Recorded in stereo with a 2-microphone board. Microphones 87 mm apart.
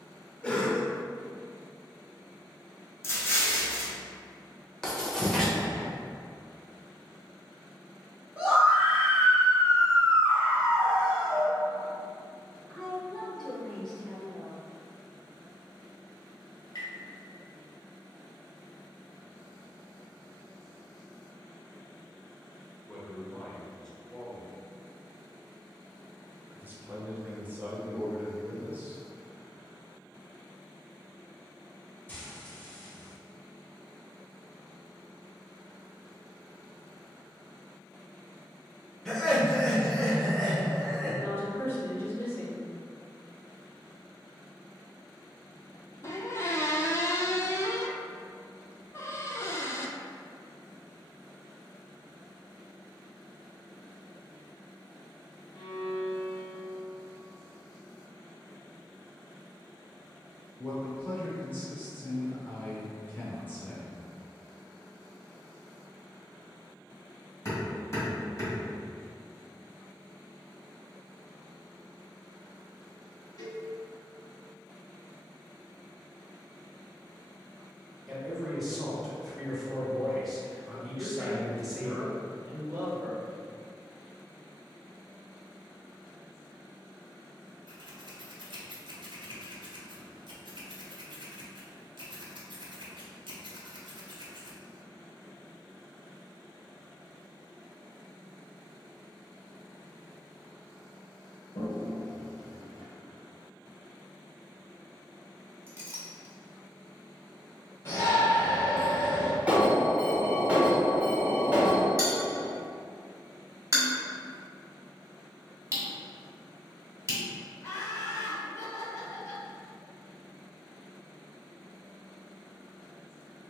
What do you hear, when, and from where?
0.4 s a cough: 15° left (ahead or behind), 0.8 m
3.0 s an explosion: 35° left (ahead or behind), 1.0 m
4.8 s writing: 10° left (ahead or behind), 1.1 m
8.4 s a scream: 15° right (ahead or behind), 1.4 m
12.7 s a woman speaking: 5° left (ahead or behind), 1.5 m
16.8 s tapping: 55° left (ahead or behind), 1.8 m
22.9 s a man speaking: 5° left (ahead or behind), 1.1 m
26.5 s a man speaking: 25° right (ahead or behind), 0.8 m
32.1 s frying: 20° left (ahead or behind), 1.2 m
39.0 s laughter: 5° left (ahead or behind), 1.0 m
41.2 s a woman speaking: 30° left (ahead or behind), 1.2 m
46.0 s a squeak: 35° left (ahead or behind), 0.5 m
55.5 s a violin: 65° left (ahead or behind), 1.3 m
60.6 s a man speaking: 20° left (ahead or behind), 0.8 m
67.5 s hammering: 40° left (ahead or behind), 2.0 m
73.4 s a cowbell: 60° left (ahead or behind), 1.7 m
78.1 s a man speaking: centre (ahead or behind), 1.8 m
80.9 s a man speaking: 35° right (ahead or behind), 0.9 m
87.7 s scissors: 80° right, 0.9 m
101.5 s a toilet flushing: 65° left (ahead or behind), 1.0 m
105.7 s a clink: 30° right (ahead or behind), 1.1 m
107.8 s a shout: 35° left (ahead or behind), 1.6 m
109.5 s an alarm: 20° right (ahead or behind), 0.8 m
112.0 s a bell: 40° right (ahead or behind), 1.4 m
117.6 s laughter: 30° left (ahead or behind), 1.3 m